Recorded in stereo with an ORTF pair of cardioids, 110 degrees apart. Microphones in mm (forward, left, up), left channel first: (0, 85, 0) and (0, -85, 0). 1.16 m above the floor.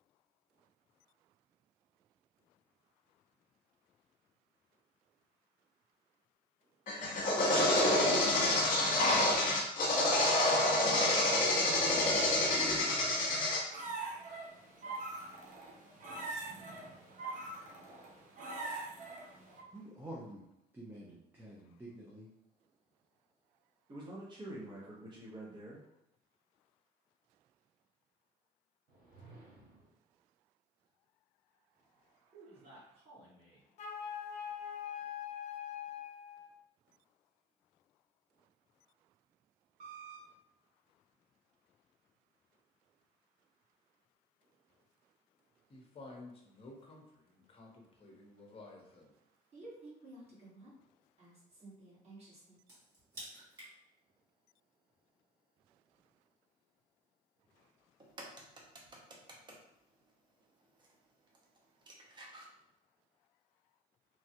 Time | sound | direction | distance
6.9 | a drill | 55° left | 1.1 m
13.7 | a squeak | 50° right | 0.8 m
19.7 | a man speaking | 10° right | 0.6 m
23.9 | a man speaking | 25° right | 0.9 m
28.9 | a whoosh | 65° right | 1.3 m
32.3 | a man speaking | 30° right | 1.7 m
33.8 | a flute | 45° left | 0.5 m
39.8 | a squeak | 50° right | 1.0 m
45.7 | a man speaking | 35° left | 0.9 m
49.5 | a woman speaking | 40° right | 1.7 m
52.7 | a crack | 25° right | 2.0 m
58.0 | a crack | 25° right | 0.7 m